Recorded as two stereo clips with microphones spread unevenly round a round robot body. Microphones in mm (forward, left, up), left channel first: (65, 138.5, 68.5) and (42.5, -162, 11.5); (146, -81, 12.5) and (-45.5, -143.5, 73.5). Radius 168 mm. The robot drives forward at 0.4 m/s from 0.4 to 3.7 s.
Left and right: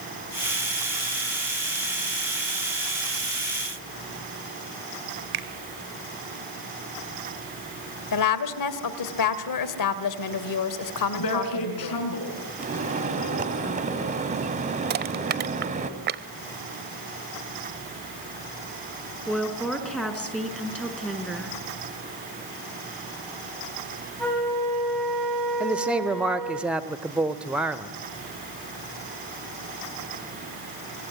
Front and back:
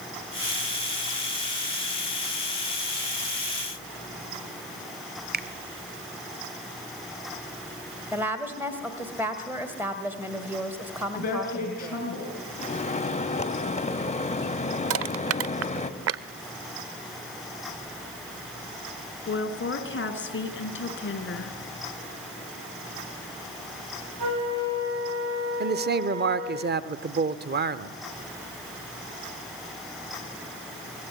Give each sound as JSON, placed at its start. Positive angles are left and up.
{"t": 5.3, "sound": "a finger snap", "azimuth_deg": -115, "distance_m": 1.1}
{"t": 8.1, "sound": "a woman speaking", "azimuth_deg": 105, "distance_m": 1.9}
{"t": 11.2, "sound": "a woman speaking", "azimuth_deg": 70, "distance_m": 5.5}
{"t": 12.6, "sound": "a microwave", "azimuth_deg": -30, "distance_m": 1.7}
{"t": 14.9, "sound": "crushing", "azimuth_deg": -145, "distance_m": 0.7}
{"t": 19.3, "sound": "a woman speaking", "azimuth_deg": -5, "distance_m": 4.0}
{"t": 24.2, "sound": "a flute", "azimuth_deg": 175, "distance_m": 9.0}
{"t": 25.6, "sound": "a man speaking", "azimuth_deg": -155, "distance_m": 1.0}